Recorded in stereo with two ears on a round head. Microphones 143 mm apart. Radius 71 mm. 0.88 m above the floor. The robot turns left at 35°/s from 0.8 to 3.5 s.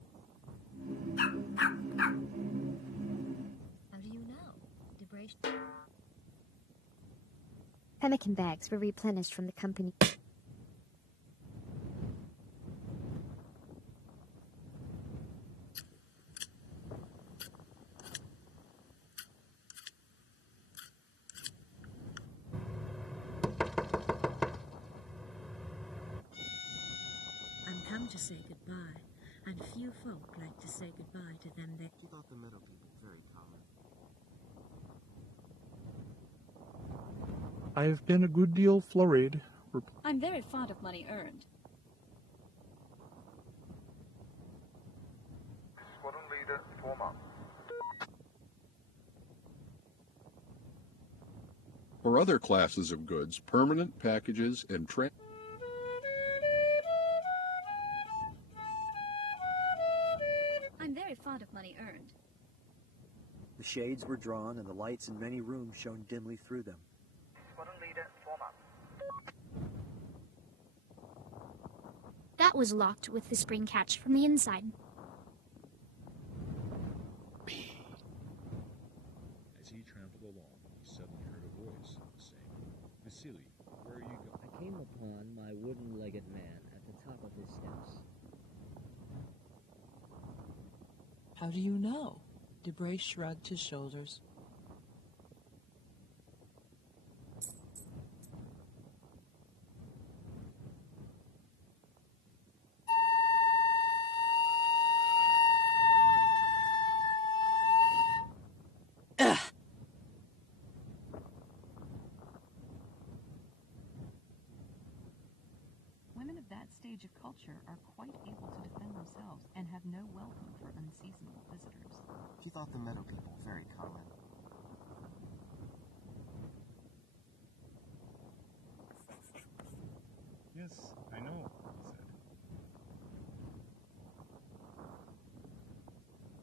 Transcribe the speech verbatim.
How do you know? Debration. Pemmican bags were replenished from the company. To say goodbye, and few folk like to say goodbye to them that... She thought the meadow people very common. I've been a good deal flurried. I'm very fond of money earned. Squadron leader, form up. For other classes of goods, permanent packages and tra- fond of money earned. The shades were drawn and the lights in many rooms shone dimly through them. Squadron leader, form up. That was locked with the spring catch from the inside. As he trampled along, he suddenly heard a voice saying, "Vasily, where are you going?" I came upon my wooden-legged man at the top of his steps. How do you know? Debray shrugged his shoulders. Ugh. Women of that stage of culture are quite able to defend themselves and have no welcome for unseasonable visitors. She thought the meadow people very common. Yes, I know, he said.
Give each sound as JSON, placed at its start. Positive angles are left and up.
{"t": 1.2, "sound": "a dog barking", "side_deg": 60}
{"t": 3.9, "sound": "a woman speaking", "side_deg": 85}
{"t": 5.4, "sound": "a snare drum", "side_deg": 75}
{"t": 8.0, "sound": "a woman speaking", "side_deg": 15}
{"t": 10.0, "sound": "a thud", "side_deg": -65}
{"t": 15.8, "sound": "scissors", "side_deg": 75}
{"t": 22.5, "sound": "knocking", "side_deg": 0}
{"t": 26.3, "sound": "a violin", "side_deg": 40}
{"t": 27.7, "sound": "a woman speaking", "side_deg": 80}
{"t": 32.0, "sound": "a man speaking", "side_deg": -25}
{"t": 37.8, "sound": "a man speaking", "side_deg": -20}
{"t": 40.0, "sound": "a woman speaking", "side_deg": 35}
{"t": 45.8, "sound": "a man speaking", "side_deg": 25}
{"t": 52.0, "sound": "a man speaking", "side_deg": 50}
{"t": 55.2, "sound": "a flute", "side_deg": 35}
{"t": 60.8, "sound": "a woman speaking", "side_deg": -50}
{"t": 63.6, "sound": "a man speaking", "side_deg": -20}
{"t": 67.3, "sound": "a man speaking", "side_deg": -20}
{"t": 72.4, "sound": "a woman speaking", "side_deg": -60}
{"t": 77.5, "sound": "whispering", "side_deg": -45}
{"t": 79.5, "sound": "a man speaking", "side_deg": 0}
{"t": 84.4, "sound": "a man speaking", "side_deg": -55}
{"t": 91.4, "sound": "a woman speaking", "side_deg": 30}
{"t": 97.4, "sound": "a dropped coin", "side_deg": -20}
{"t": 102.9, "sound": "a flute", "side_deg": 30}
{"t": 109.2, "sound": "a gasp", "side_deg": 0}
{"t": 116.2, "sound": "a woman speaking", "side_deg": 5}
{"t": 122.4, "sound": "a man speaking", "side_deg": 20}
{"t": 128.9, "sound": "writing", "side_deg": 50}
{"t": 130.5, "sound": "a man speaking", "side_deg": -50}